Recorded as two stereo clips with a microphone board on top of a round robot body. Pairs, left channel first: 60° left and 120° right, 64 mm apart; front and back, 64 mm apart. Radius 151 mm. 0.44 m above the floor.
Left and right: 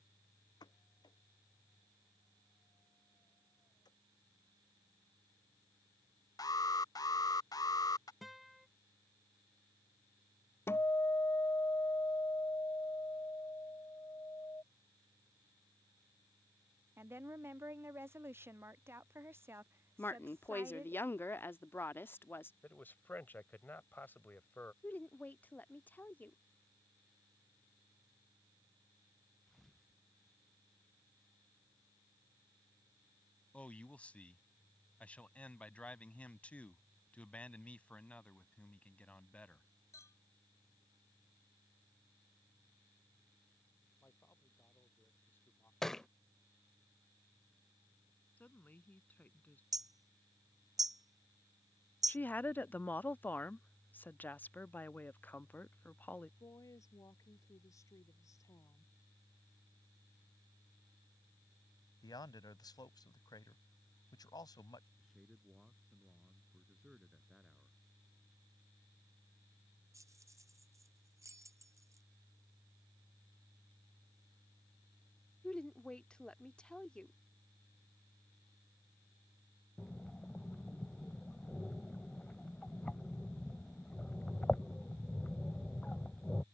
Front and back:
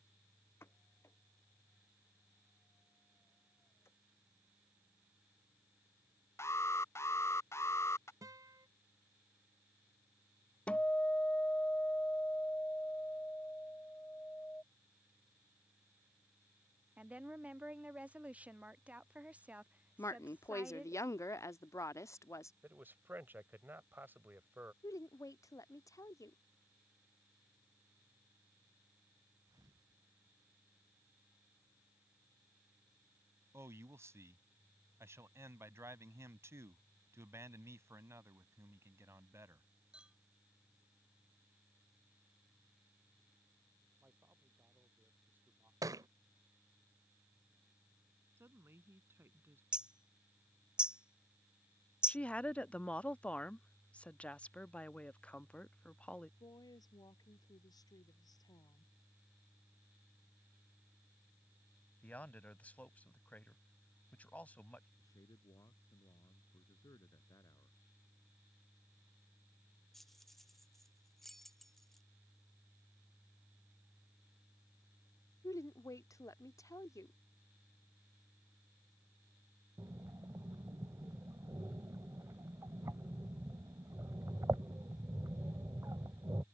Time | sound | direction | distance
0.6 | a pop | 55° left | ?
6.4 | an alarm | 45° left | ?
8.2 | a guitar | 150° left | ?
10.7 | a guitar | 60° left | ?
17.0 | a woman speaking | 125° right | ?
20.0 | a woman speaking | 15° left | ?
22.6 | a man speaking | 120° left | ?
24.8 | a woman speaking | straight ahead | ?
29.5 | a thud | 145° left | ?
33.5 | a man speaking | 130° left | ?
39.9 | a clink | 105° left | ?
44.0 | a man speaking | 115° left | ?
45.8 | a thud | 145° left | ?
48.4 | a woman speaking | 125° left | ?
49.7 | hammering | 105° right | ?
52.1 | a woman speaking | 45° left | ?
56.4 | a woman speaking | 20° left | ?
62.0 | a man speaking | 70° left | ?
65.0 | a man speaking | 30° right | ?
69.9 | keys jangling | 85° right | ?
75.4 | a woman speaking | 15° right | ?
79.8 | breathing | 135° left | ?